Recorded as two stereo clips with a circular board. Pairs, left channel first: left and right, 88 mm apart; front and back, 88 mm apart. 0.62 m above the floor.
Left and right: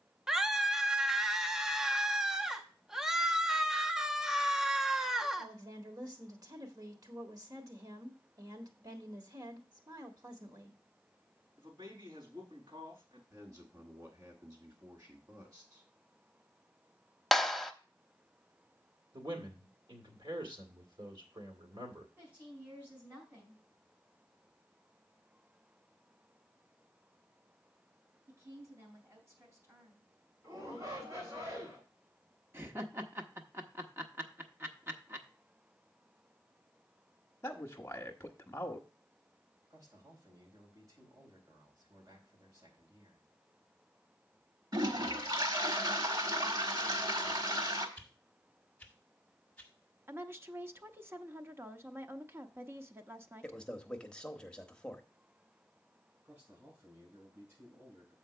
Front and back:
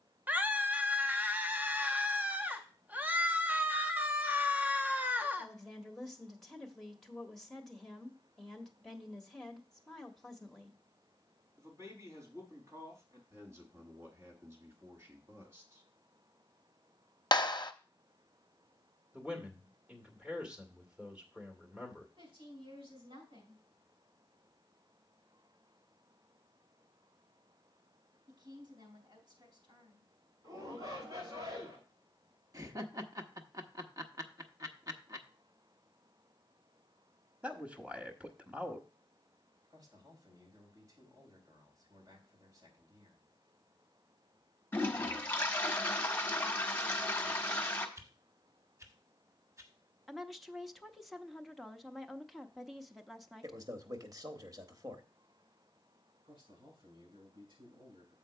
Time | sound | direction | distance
0.3 | a scream | 165° right | 0.5 m
5.4 | a woman speaking | 85° right | 1.6 m
11.6 | a man speaking | 125° right | 4 m
13.3 | a man speaking | 125° right | 1.5 m
17.3 | a clap | straight ahead | 0.7 m
19.1 | a man speaking | 100° right | 2 m
22.2 | a woman speaking | 160° right | 5 m
28.3 | a woman speaking | 145° right | 4 m
30.4 | a shout | 135° right | 5.5 m
32.5 | laughter | 145° right | 1.2 m
37.4 | a man speaking | 120° left | 1.1 m
39.7 | a man speaking | 135° right | 4 m
44.7 | a toilet flushing | 65° right | 1.3 m
48.0 | a whoosh | 155° left | 1.4 m
50.1 | a woman speaking | 90° right | 0.7 m
53.4 | a man speaking | 165° left | 1.1 m
56.2 | a man speaking | 155° right | 5.5 m